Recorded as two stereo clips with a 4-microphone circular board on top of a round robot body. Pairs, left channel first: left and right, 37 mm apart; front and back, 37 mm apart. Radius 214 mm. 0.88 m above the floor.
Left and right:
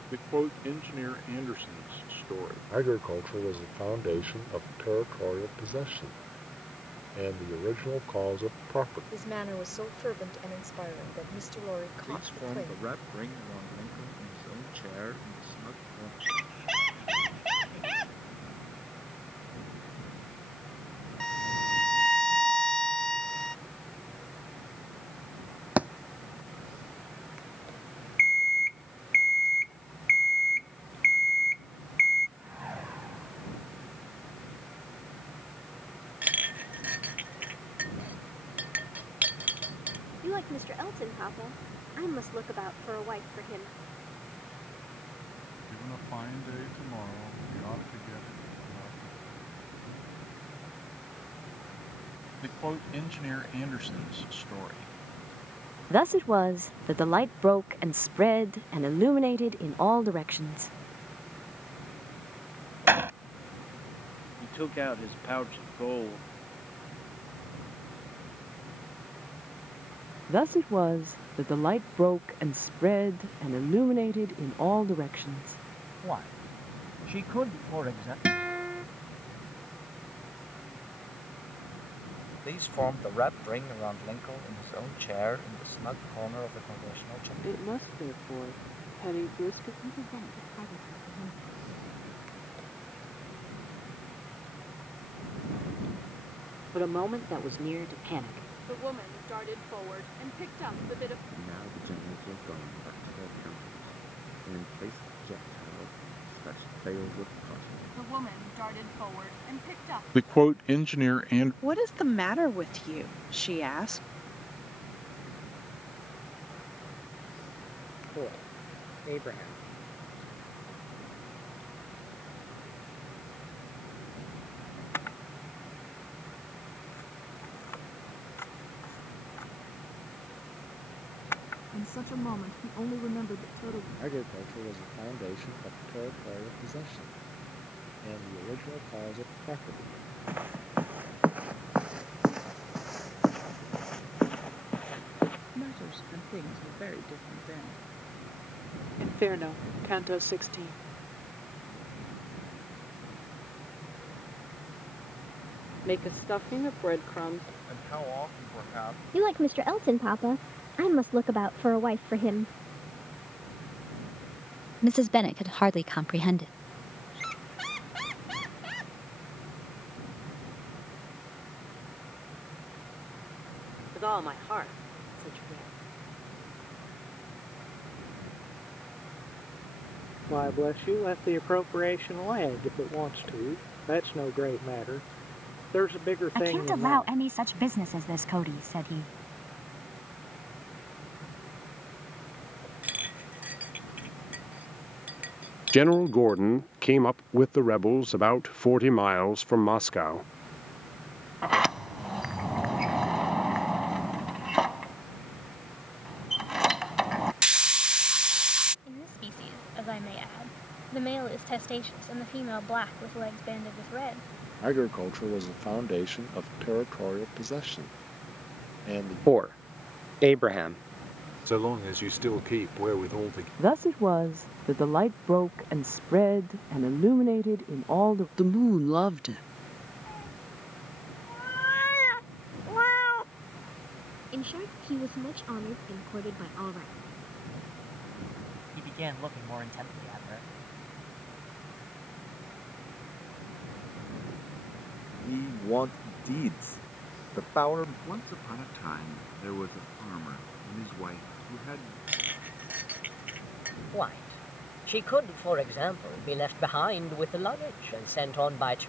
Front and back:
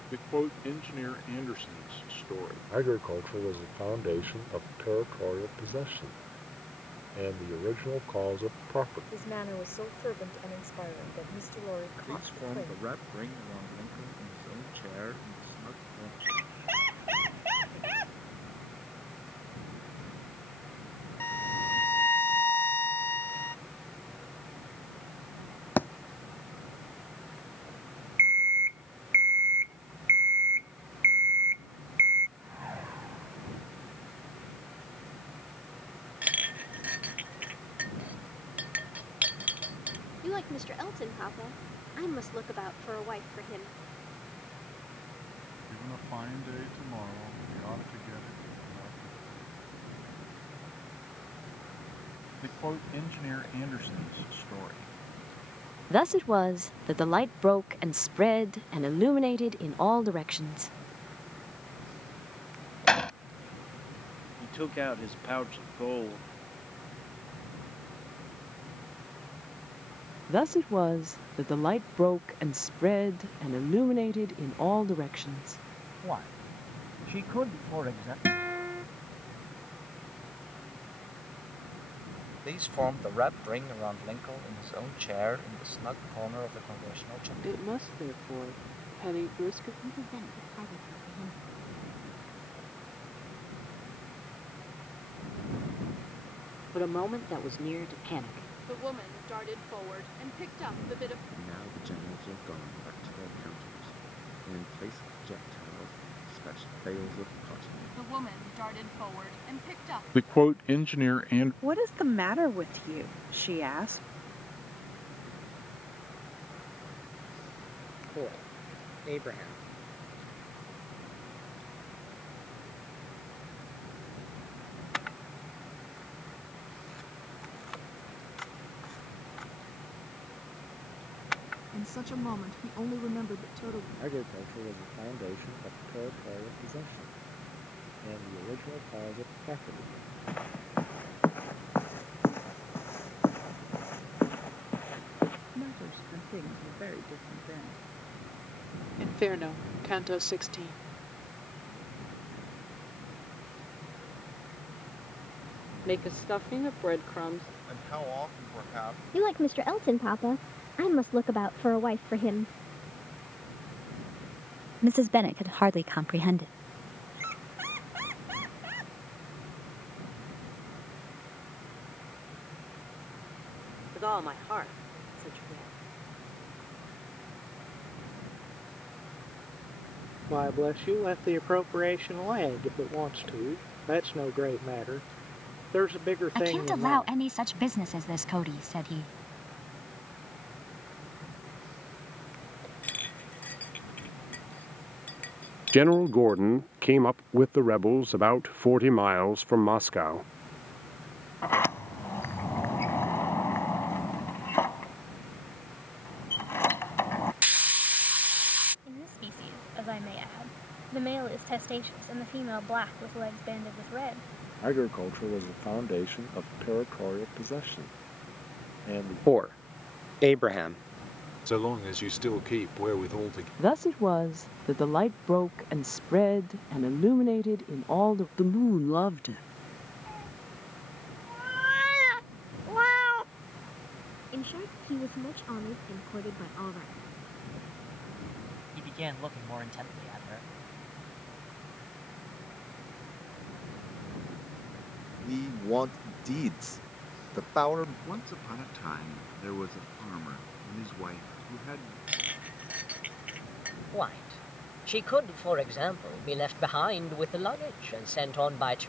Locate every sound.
0.1 s a man speaking: 60° right
2.7 s a man speaking: 140° right
9.1 s a woman speaking: 5° right
12.1 s a man speaking: 145° right
16.2 s a squeak: 165° right
21.2 s a violin: 15° left
25.8 s a thud: 40° right
28.2 s an alarm clock: 175° left
32.4 s a whoosh: 145° right
36.2 s a clink: 135° right
40.2 s a woman speaking: 75° right
45.7 s a man speaking: 130° left
52.4 s a man speaking: 10° left
55.9 s a woman speaking: 115° right
62.9 s a door slam: 70° right
64.4 s a man speaking: 55° left
70.3 s a woman speaking: 110° right
76.0 s a man speaking: 145° right
78.2 s a guitar: 150° right
82.5 s a man speaking: 125° left
87.4 s a woman speaking: 125° left
89.8 s a woman speaking: 105° left
96.7 s a man speaking: 50° right
98.7 s a woman speaking: 120° right
101.3 s a man speaking: 90° right
108.0 s a woman speaking: 115° right
110.2 s a man speaking: 25° left
111.6 s a woman speaking: 165° left
118.2 s a man speaking: 95° left
124.9 s a camera shutter: 80° left
131.7 s a woman speaking: 85° left
134.0 s a man speaking: 175° right
140.3 s footsteps: 60° right; by 145.4 s 35° left
145.6 s a woman speaking: 165° right
149.0 s a woman speaking: 110° right
155.8 s a woman speaking: 55° left
157.7 s a man speaking: 75° left
159.1 s a woman speaking: 50° right
164.8 s a woman speaking: 155° left
167.1 s a squeak: 175° left
173.9 s a woman speaking: 140° right
180.3 s a man speaking: 125° left
186.3 s a woman speaking: 105° right
192.8 s a clink: 45° right
195.7 s a man speaking: 155° left
201.4 s a sliding door: 10° right
207.4 s a hiss: 150° right
208.8 s a woman speaking: 145° left
214.6 s a man speaking: 5° right
219.3 s a man speaking: 95° right
221.5 s a man speaking: 65° right
223.6 s a woman speaking: 85° right
228.4 s a woman speaking: 25° right
230.1 s a cat meowing: 110° left
234.3 s a woman speaking: 35° right
238.8 s a man speaking: 115° right
245.2 s a man speaking: 80° left
248.0 s a man speaking: 55° left
252.1 s a clink: 130° right
253.9 s a man speaking: 55° left